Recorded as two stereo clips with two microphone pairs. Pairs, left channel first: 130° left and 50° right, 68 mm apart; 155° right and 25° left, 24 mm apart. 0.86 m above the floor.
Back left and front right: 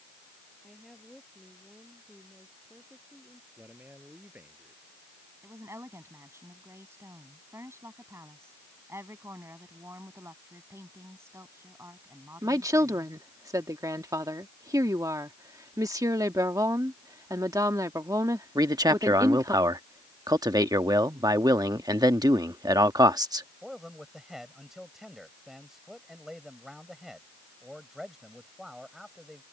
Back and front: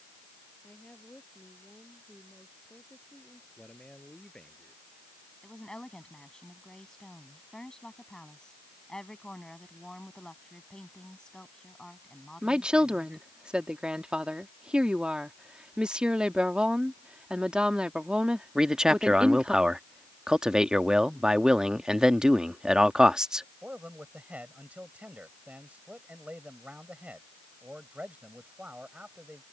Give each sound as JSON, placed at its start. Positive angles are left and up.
{"t": 0.6, "sound": "a woman speaking", "azimuth_deg": -135}
{"t": 3.6, "sound": "a man speaking", "azimuth_deg": -110}
{"t": 5.4, "sound": "a woman speaking", "azimuth_deg": -100}
{"t": 12.4, "sound": "a woman speaking", "azimuth_deg": -20}
{"t": 18.6, "sound": "a man speaking", "azimuth_deg": -35}
{"t": 23.6, "sound": "a man speaking", "azimuth_deg": 35}